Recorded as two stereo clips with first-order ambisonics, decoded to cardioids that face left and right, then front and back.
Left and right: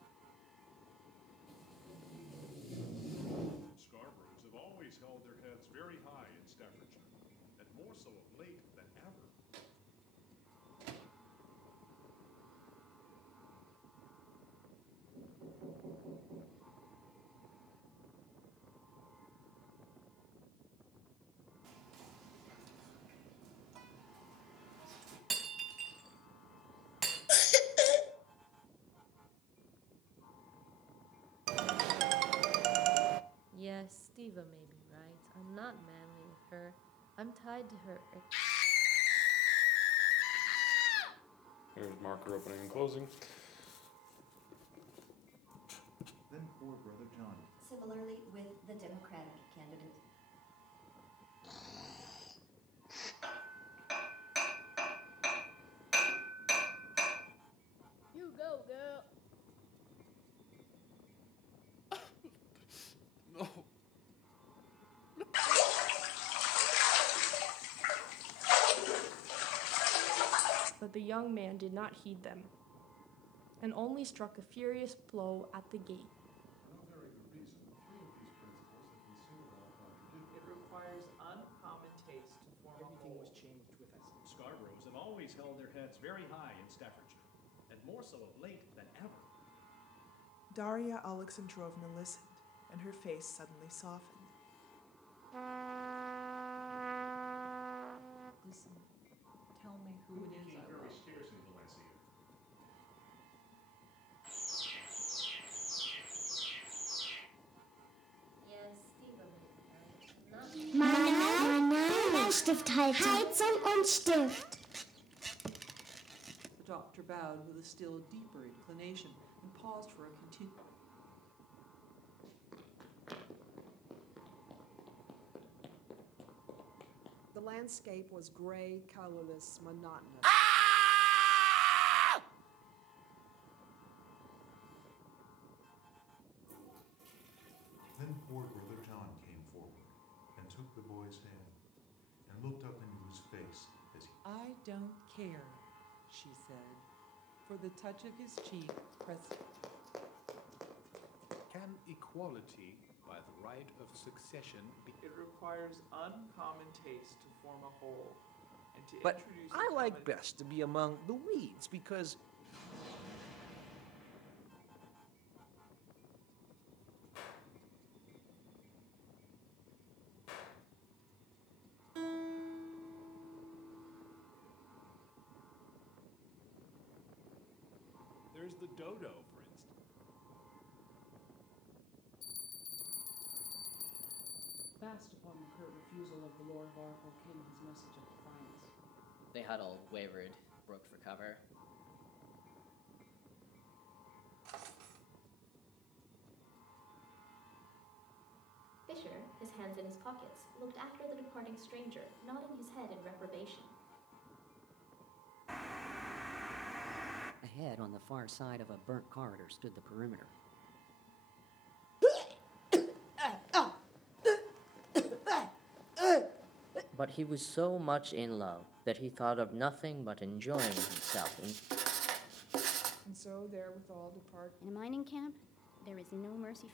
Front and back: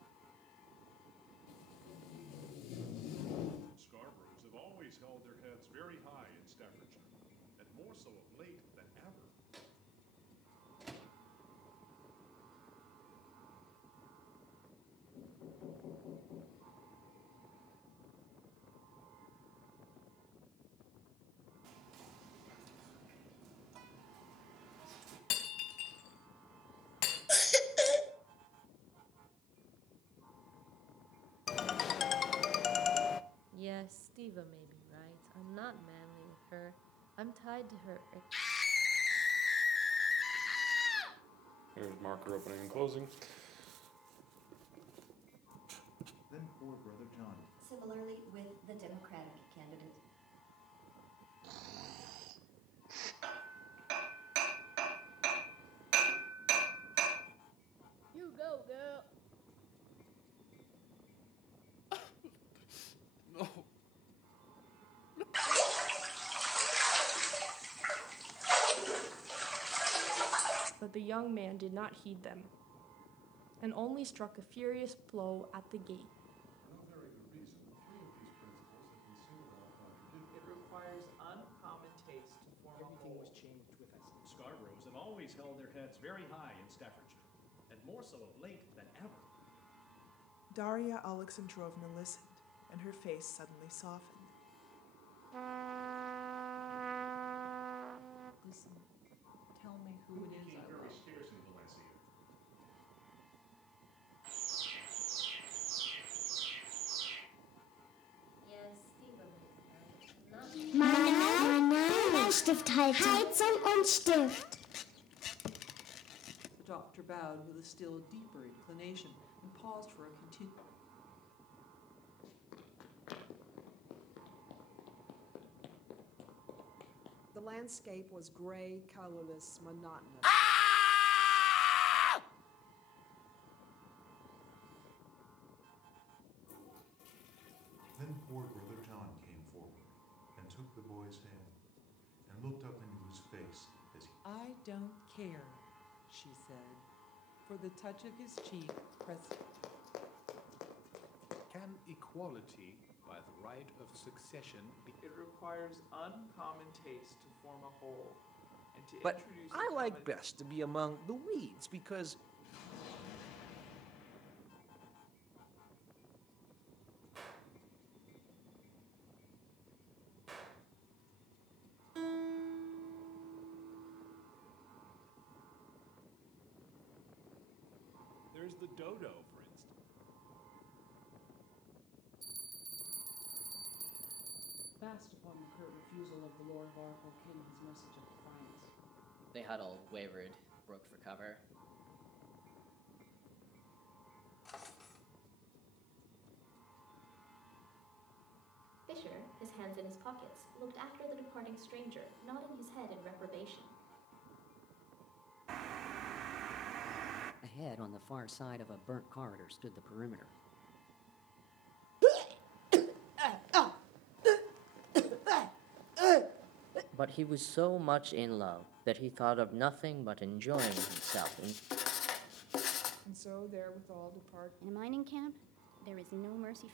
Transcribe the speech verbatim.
Scarboroughs have always held their heads very high in Staffordshire, and more so of late than ever. Yes, Steva may be right. I'm not manly with her. I'm tied to her. Here's marker opening and closing. Then poor Brother John. Similarly with the Democratic candidate. You go, girl. No. But the young man did not heed them, and only struck a furious blow at the gate. No very good reason. Three of these principles have been singled out contradictory. It requires uncommon taste to form a whole. Everything was changed with us. Scarboroughs have always held their heads very high in Staffordshire, and more so of late than ever. Daria Alexandrovna listened, and her face suddenly softened. Listen, tell me who it is I very love. Scarcely, Valencia. Yes, Steva. Mein Name Stifthalter. Heizung und Stift. The doctor bowed with a still deeper inclination and paused for a continued. The landscape was gray, colorless, monotonous. Ah! Then poor Brother John came forward and took the boy's hand and looked up into his face as he... I don't care, she said, for the touch of his cheek pressed... Can equality by the right of succession be... It requires uncommon taste to form a whole and to but introduce... But I like common... best to be among the weeds because... There's the dodo, for instance. Fast upon the curt refusal of the Lord of Arkle came his message of defiance. They huddled, wavered, broke for cover. Fisher, his hands in his pockets, looked after the departing stranger, nodding his head in reprobation. Ahead, on the far side of a burnt corridor, stood the perimeter. But he was so much in love that he thought of nothing but enjoying himself. In... And so therewithal depart. In a mining camp, there is no mercy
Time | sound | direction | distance
1.5 | tape being pulled | 15° left | 8.5 m
3.8 | a man speaking | 135° left | 3 m
9.5 | a microwave | 100° right | 3 m
15.1 | knocking | 40° right | 7 m
21.6 | whispering | 140° right | 4 m
25.3 | breaking glass | 15° right | 3 m
27.3 | a baby crying | 85° left | 0.8 m
31.5 | a ringtone | 60° right | 0.7 m
33.5 | a woman speaking | 155° right | 0.9 m
38.3 | a scream | 75° left | 1.7 m
41.8 | writing | 135° left | 1.2 m
46.3 | a man speaking | 40° right | 2.5 m
47.6 | a woman speaking | 165° right | 6.5 m
51.4 | snoring | 165° left | 1.2 m
53.2 | hammering | 175° right | 8 m
58.1 | a child speaking | 135° left | 0.7 m
61.9 | crying | 20° left | 0.5 m
65.3 | a splash | 95° left | 0.8 m
70.8 | a woman speaking | 135° right | 1.0 m
76.6 | a man speaking | 175° left | 6.5 m
80.3 | a woman speaking | 145° right | 4.5 m
82.8 | a man speaking | 15° right | 1.6 m
84.2 | a man speaking | 70° left | 2.5 m
90.5 | a woman speaking | 30° left | 1.4 m
95.3 | a trumpet | 150° right | 0.7 m
98.4 | a woman speaking | 5° left | 2.5 m
100.1 | a man speaking | straight behind | 7.5 m
104.2 | an alarm | straight behind | 9 m
108.4 | a woman speaking | 50° right | 6.5 m
109.9 | a cupboard door | 15° right | 1.0 m
116.6 | a woman speaking | 50° right | 2.5 m
120.6 | a thud | 15° left | 9.5 m
122.2 | running footsteps | 15° right | 3.5 m
127.3 | a woman speaking | 100° right | 1.1 m
130.2 | a scream | 50° right | 0.5 m
136.4 | a toilet flushing | 15° right | 6.5 m
138.0 | a man speaking | 110° left | 4 m
144.2 | a woman speaking | 55° right | 1.6 m
148.4 | running footsteps | 65° left | 2 m
151.5 | a man speaking | 65° left | 1.7 m
155.0 | a woman speaking | 70° right | 3 m
159.0 | a man speaking | 105° right | 0.6 m
162.4 | an explosion | 5° left | 9 m
167.2 | a gunshot | 110° left | 2.5 m
171.9 | a guitar | 125° right | 6 m
178.3 | a man speaking | 170° left | 1.5 m
182.2 | a bell | 110° left | 1.0 m
184.8 | a woman speaking | 30° left | 1.9 m
189.3 | a man speaking | 105° left | 1.6 m
194.4 | a drawer | 75° right | 2 m
198.9 | a woman speaking | 150° right | 4.5 m
205.5 | a bird | 175° right | 1.1 m
207.4 | a man speaking | 70° right | 0.7 m
212.0 | a shout | straight behind | 0.7 m
216.9 | a man speaking | 170° right | 0.7 m
220.5 | writing | 45° right | 1.9 m
223.1 | a woman speaking | 160° right | 1.7 m
224.6 | a woman speaking | 160° left | 0.5 m